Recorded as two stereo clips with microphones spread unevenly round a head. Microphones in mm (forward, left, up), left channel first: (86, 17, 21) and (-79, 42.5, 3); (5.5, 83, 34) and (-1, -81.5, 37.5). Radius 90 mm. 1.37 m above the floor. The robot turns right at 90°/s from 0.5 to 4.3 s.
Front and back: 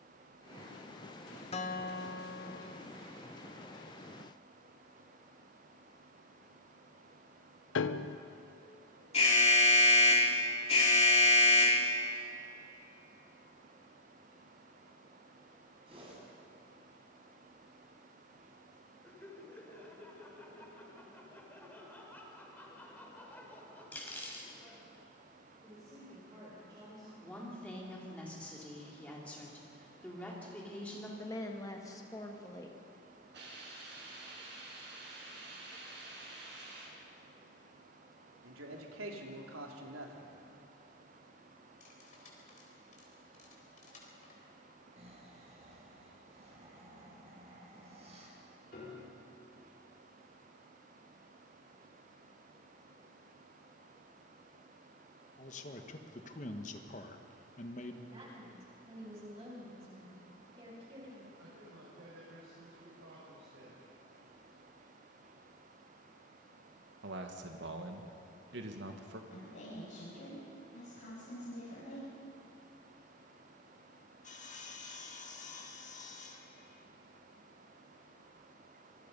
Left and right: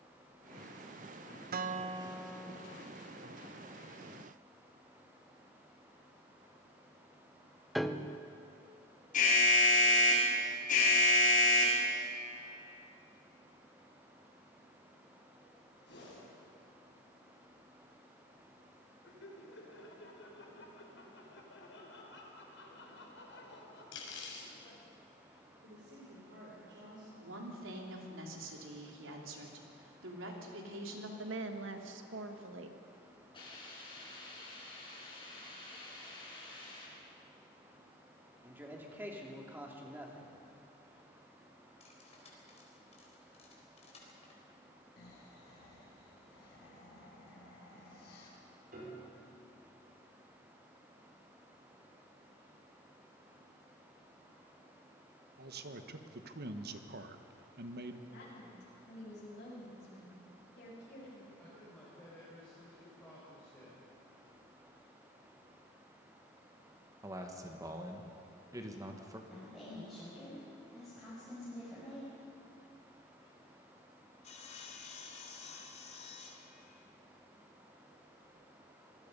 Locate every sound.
1.5 s a guitar: 70° right, 0.7 m; by 2.9 s 50° left, 0.7 m
7.8 s a piano: 5° right, 0.8 m
9.1 s an alarm: 45° left, 5.5 m
15.9 s a whoosh: 110° left, 6 m
19.0 s laughter: 70° left, 4.5 m
23.9 s cutlery clinking: 70° left, 4.5 m
25.6 s a woman speaking: 115° right, 4 m
27.2 s a woman speaking: 90° right, 3 m
31.2 s a woman speaking: 80° right, 1.7 m
33.3 s a hiss: 150° left, 7 m
38.4 s a man speaking: 170° right, 2.5 m
41.8 s cutlery clinking: 35° left, 4 m
45.0 s snoring: 120° left, 5.5 m
48.7 s a piano: 55° right, 5 m
55.4 s a man speaking: 60° right, 1.3 m
58.1 s a woman speaking: 115° left, 9.5 m
61.4 s a man speaking: 170° left, 5.5 m
67.0 s a man speaking: 165° right, 1.6 m
69.3 s a woman speaking: 5° right, 6 m
74.2 s sawing: 35° left, 2 m